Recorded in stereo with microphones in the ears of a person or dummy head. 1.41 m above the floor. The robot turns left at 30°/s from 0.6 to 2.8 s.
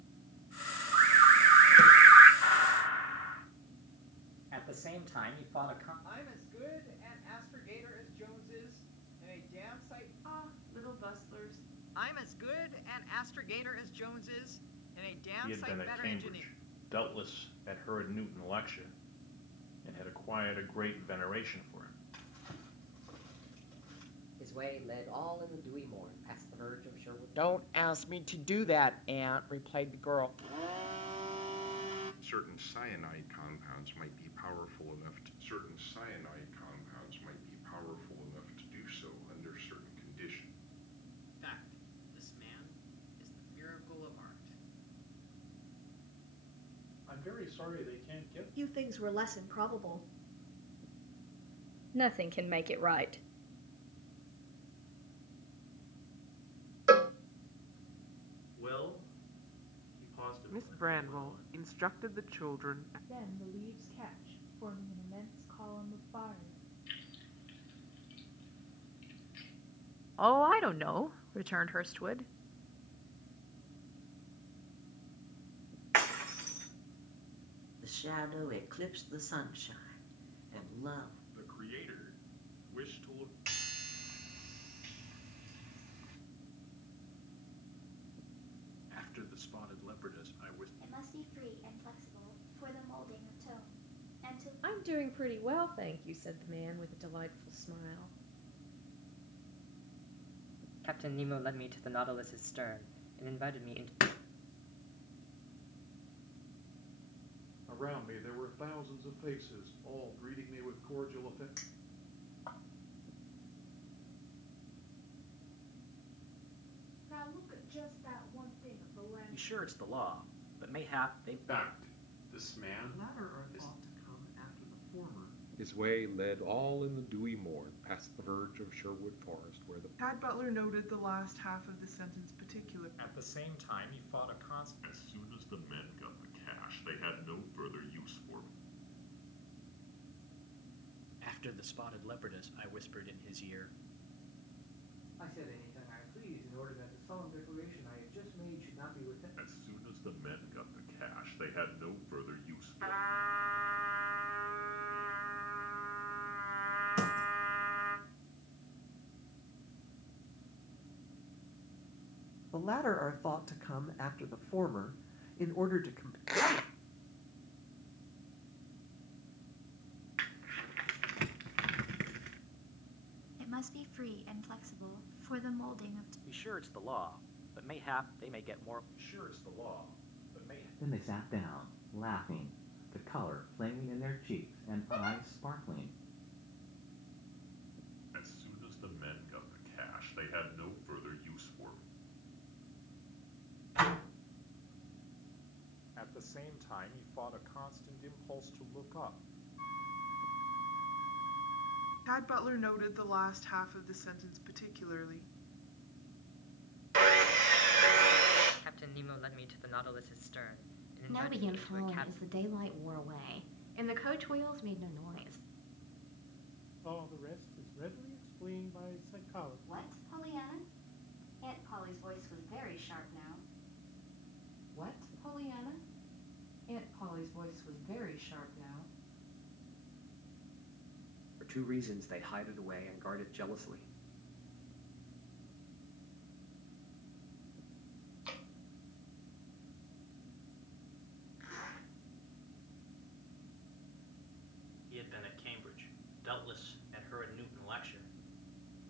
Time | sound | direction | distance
0.9 | an alarm | 30° right | 1.5 m
2.4 | a gunshot | 30° left (ahead or behind) | 8 m
4.5 | a man speaking | 40° right (ahead or behind) | 2.5 m
6.0 | a woman speaking | 10° right (ahead or behind) | 3.5 m
10.2 | a woman speaking | 55° right (ahead or behind) | 3.5 m
11.9 | a woman speaking | 85° left | 0.5 m
15.4 | a man speaking | 25° left (ahead or behind) | 1.8 m
22.1 | a drawer | 10° left (ahead or behind) | 7 m
24.4 | a man speaking | 25° right (ahead or behind) | 2 m
27.4 | a woman speaking | 25° left (ahead or behind) | 0.6 m
30.4 | a blender | 25° right (ahead or behind) | 1.0 m
32.2 | a man speaking | 50° left (ahead or behind) | 0.9 m
35.4 | a man speaking | 75° right (ahead or behind) | 3.5 m
41.3 | a man speaking | 55° left (ahead or behind) | 2.5 m
47.1 | a man speaking | 5° left (ahead or behind) | 6.5 m
48.6 | a woman speaking | 50° right (ahead or behind) | 1.6 m
51.9 | a woman speaking | 30° right (ahead or behind) | 0.8 m
56.9 | a cowbell | 20° right (ahead or behind) | 0.5 m
58.6 | a man speaking | 55° left (ahead or behind) | 3.5 m
60.5 | a woman speaking | 20° right (ahead or behind) | 0.6 m
63.1 | a woman speaking | 15° right (ahead or behind) | 1.6 m
66.9 | keys jangling | 60° left (ahead or behind) | 5 m
70.2 | a woman speaking | 5° right (ahead or behind) | 0.5 m
75.9 | breaking glass | 60° right (ahead or behind) | 1.8 m
77.8 | a woman speaking | 50° right (ahead or behind) | 2 m
81.3 | a man speaking | 80° right | 2 m
83.5 | a chime | 50° right (ahead or behind) | 2 m
88.9 | a man speaking | 85° right | 1.9 m
90.8 | a woman speaking | 25° right (ahead or behind) | 5 m
94.6 | a woman speaking | 35° right (ahead or behind) | 0.9 m
100.8 | a man speaking | 25° right (ahead or behind) | 1.0 m
104.0 | a door slam | 55° left (ahead or behind) | 1.0 m
107.7 | a man speaking | 10° right (ahead or behind) | 1.9 m
111.6 | a clink | 20° left (ahead or behind) | 2 m
117.1 | a woman speaking | 5° left (ahead or behind) | 5 m
119.3 | a man speaking | 65° right (ahead or behind) | 1.8 m
121.5 | a man speaking | 25° left (ahead or behind) | 3 m
122.8 | a man speaking | 85° left | 1.7 m
125.6 | a man speaking | 40° right (ahead or behind) | 0.8 m
130.0 | a woman speaking | 70° right (ahead or behind) | 1.2 m
133.0 | a man speaking | 70° left (ahead or behind) | 1.2 m
134.8 | a man speaking | 85° left | 1.8 m
141.2 | a man speaking | 50° right (ahead or behind) | 1.1 m
145.2 | a man speaking | 20° left (ahead or behind) | 5 m
149.4 | a man speaking | 60° right (ahead or behind) | 1.0 m
152.8 | a trumpet | 70° right (ahead or behind) | 2.0 m
157.0 | a dropped coin | 65° right (ahead or behind) | 3 m
162.5 | a man speaking | 15° left (ahead or behind) | 1.3 m
166.3 | a zipper | 5° left (ahead or behind) | 0.7 m
170.2 | crumpling | 60° right (ahead or behind) | 0.7 m
173.4 | a woman speaking | 70° right (ahead or behind) | 1.6 m
176.3 | a man speaking | 5° left (ahead or behind) | 0.8 m
178.9 | a man speaking | 10° left (ahead or behind) | 5.5 m
180.8 | a man speaking | 15° left (ahead or behind) | 1.7 m
184.9 | a giggle | 30° left (ahead or behind) | 4 m
188.1 | a man speaking | 60° right (ahead or behind) | 3 m
193.8 | a door slam | 75° right (ahead or behind) | 4.5 m
196.0 | a man speaking | 20° left (ahead or behind) | 1.0 m
199.6 | a flute | 60° left (ahead or behind) | 1.7 m
202.1 | a woman speaking | 75° left (ahead or behind) | 0.8 m
206.9 | sawing | 45° right (ahead or behind) | 1.5 m
208.6 | a man speaking | 70° left (ahead or behind) | 0.8 m
211.1 | a woman speaking | 65° right (ahead or behind) | 1.6 m
216.8 | a man speaking | 10° left (ahead or behind) | 1.3 m
219.7 | a woman speaking | 15° left (ahead or behind) | 8 m
224.7 | a woman speaking | 15° left (ahead or behind) | 7 m
231.4 | a man speaking | 70° right (ahead or behind) | 1.4 m
238.2 | dripping | 5° right (ahead or behind) | 2 m
241.4 | a zipper | 10° left (ahead or behind) | 4.5 m
244.9 | a man speaking | 75° right (ahead or behind) | 4 m